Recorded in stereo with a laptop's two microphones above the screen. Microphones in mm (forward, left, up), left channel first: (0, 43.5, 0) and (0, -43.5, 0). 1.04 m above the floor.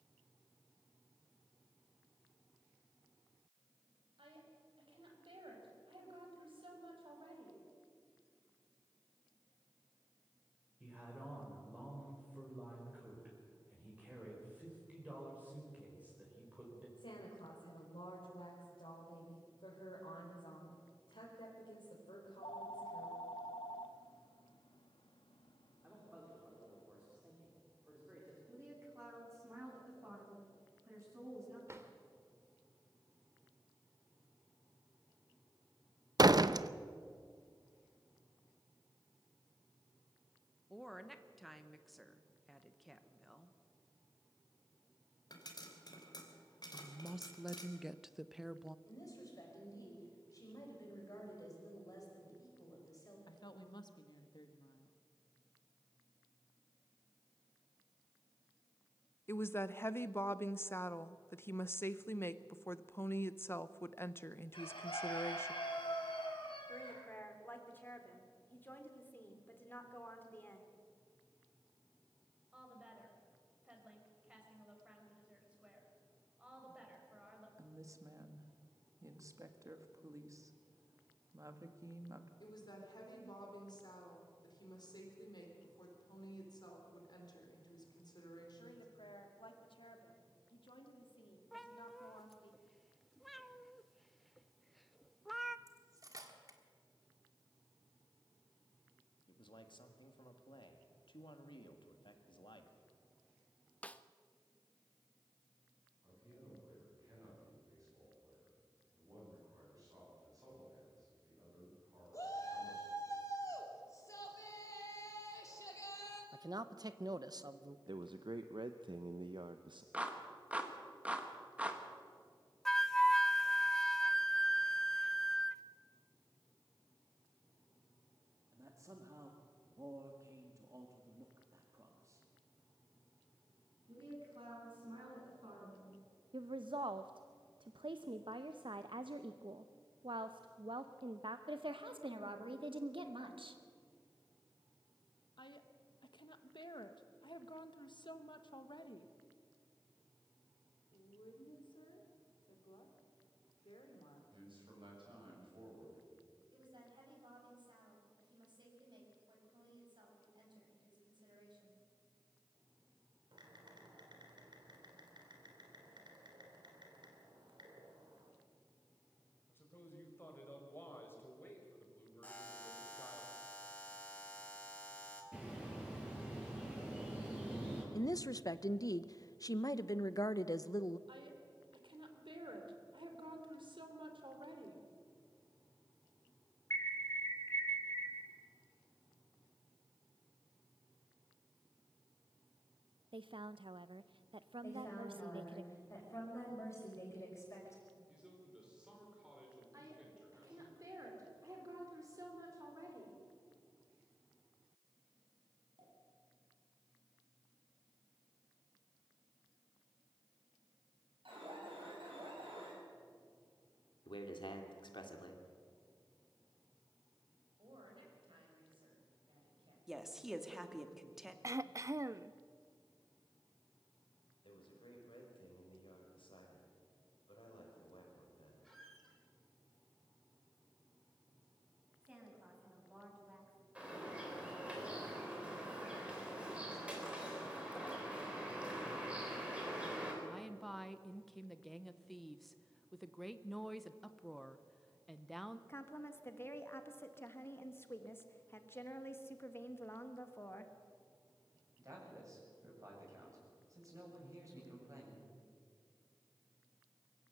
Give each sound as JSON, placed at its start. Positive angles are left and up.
{"t": 4.2, "sound": "a woman speaking", "side_deg": -90, "distance_m": 5.5}
{"t": 10.8, "sound": "a man speaking", "side_deg": -20, "distance_m": 5.0}
{"t": 17.0, "sound": "a woman speaking", "side_deg": 75, "distance_m": 4.0}
{"t": 22.2, "sound": "a phone ringing", "side_deg": 70, "distance_m": 1.0}
{"t": 25.8, "sound": "a man speaking", "side_deg": -15, "distance_m": 3.5}
{"t": 28.5, "sound": "a woman speaking", "side_deg": -35, "distance_m": 9.0}
{"t": 31.7, "sound": "a drawer", "side_deg": -35, "distance_m": 1.9}
{"t": 36.2, "sound": "a door slam", "side_deg": -50, "distance_m": 0.6}
{"t": 40.7, "sound": "a woman speaking", "side_deg": 0, "distance_m": 1.0}
{"t": 45.3, "sound": "a pop", "side_deg": 50, "distance_m": 3.5}
{"t": 46.7, "sound": "a woman speaking", "side_deg": -5, "distance_m": 0.5}
{"t": 48.9, "sound": "a woman speaking", "side_deg": 45, "distance_m": 5.0}
{"t": 53.3, "sound": "a woman speaking", "side_deg": 55, "distance_m": 1.1}
{"t": 59.3, "sound": "a woman speaking", "side_deg": 30, "distance_m": 0.6}
{"t": 64.5, "sound": "a bird", "side_deg": 80, "distance_m": 5.5}
{"t": 66.7, "sound": "a woman speaking", "side_deg": 20, "distance_m": 3.0}
{"t": 72.5, "sound": "a woman speaking", "side_deg": -15, "distance_m": 6.5}
{"t": 77.6, "sound": "a woman speaking", "side_deg": -40, "distance_m": 1.9}
{"t": 82.4, "sound": "a woman speaking", "side_deg": 55, "distance_m": 4.0}
{"t": 88.6, "sound": "a woman speaking", "side_deg": 80, "distance_m": 2.5}
{"t": 91.5, "sound": "a cat meowing", "side_deg": 0, "distance_m": 0.7}
{"t": 95.7, "sound": "cutlery clinking", "side_deg": -40, "distance_m": 1.5}
{"t": 99.3, "sound": "a man speaking", "side_deg": 70, "distance_m": 1.8}
{"t": 103.8, "sound": "a snare drum", "side_deg": 15, "distance_m": 0.6}
{"t": 106.0, "sound": "a man speaking", "side_deg": -45, "distance_m": 9.5}
{"t": 112.1, "sound": "a shout", "side_deg": 40, "distance_m": 3.0}
{"t": 116.3, "sound": "a man speaking", "side_deg": -50, "distance_m": 0.8}
{"t": 117.9, "sound": "a man speaking", "side_deg": -65, "distance_m": 0.7}
{"t": 119.9, "sound": "a clap", "side_deg": -15, "distance_m": 1.3}
{"t": 122.7, "sound": "a flute", "side_deg": 5, "distance_m": 0.5}
{"t": 128.5, "sound": "a man speaking", "side_deg": -40, "distance_m": 1.6}
{"t": 133.9, "sound": "a woman speaking", "side_deg": -80, "distance_m": 8.5}
{"t": 136.3, "sound": "a woman speaking", "side_deg": -75, "distance_m": 0.7}
{"t": 141.5, "sound": "a woman speaking", "side_deg": -80, "distance_m": 1.7}
{"t": 145.4, "sound": "a woman speaking", "side_deg": 65, "distance_m": 1.3}
{"t": 150.9, "sound": "a woman speaking", "side_deg": 75, "distance_m": 3.5}
{"t": 154.3, "sound": "a man speaking", "side_deg": -80, "distance_m": 7.5}
{"t": 156.5, "sound": "a woman speaking", "side_deg": -65, "distance_m": 6.0}
{"t": 163.3, "sound": "typing on a keyboard", "side_deg": -60, "distance_m": 3.0}
{"t": 169.5, "sound": "a man speaking", "side_deg": 25, "distance_m": 5.0}
{"t": 172.2, "sound": "a buzzer", "side_deg": 15, "distance_m": 3.0}
{"t": 175.3, "sound": "a bird", "side_deg": -15, "distance_m": 7.0}
{"t": 177.9, "sound": "a woman speaking", "side_deg": 45, "distance_m": 0.7}
{"t": 181.1, "sound": "a woman speaking", "side_deg": -75, "distance_m": 3.0}
{"t": 186.7, "sound": "an alarm", "side_deg": 35, "distance_m": 5.0}
{"t": 193.1, "sound": "a woman speaking", "side_deg": -85, "distance_m": 0.6}
{"t": 194.6, "sound": "a woman speaking", "side_deg": 30, "distance_m": 5.0}
{"t": 198.1, "sound": "a man speaking", "side_deg": -10, "distance_m": 4.5}
{"t": 199.7, "sound": "a woman speaking", "side_deg": -40, "distance_m": 3.5}
{"t": 205.8, "sound": "a pop", "side_deg": -90, "distance_m": 7.5}
{"t": 211.2, "sound": "an alarm", "side_deg": -90, "distance_m": 6.0}
{"t": 214.1, "sound": "a man speaking", "side_deg": 70, "distance_m": 2.0}
{"t": 217.6, "sound": "a woman speaking", "side_deg": -80, "distance_m": 6.5}
{"t": 219.9, "sound": "a woman speaking", "side_deg": -5, "distance_m": 2.0}
{"t": 221.4, "sound": "throat clearing", "side_deg": -40, "distance_m": 0.6}
{"t": 224.4, "sound": "a man speaking", "side_deg": 85, "distance_m": 5.0}
{"t": 228.6, "sound": "a squeak", "side_deg": 0, "distance_m": 7.0}
{"t": 232.0, "sound": "a woman speaking", "side_deg": -15, "distance_m": 7.0}
{"t": 233.8, "sound": "a bird", "side_deg": -15, "distance_m": 3.5}
{"t": 240.2, "sound": "a woman speaking", "side_deg": 0, "distance_m": 0.8}
{"t": 245.7, "sound": "a woman speaking", "side_deg": 30, "distance_m": 1.0}
{"t": 251.8, "sound": "a man speaking", "side_deg": -40, "distance_m": 7.5}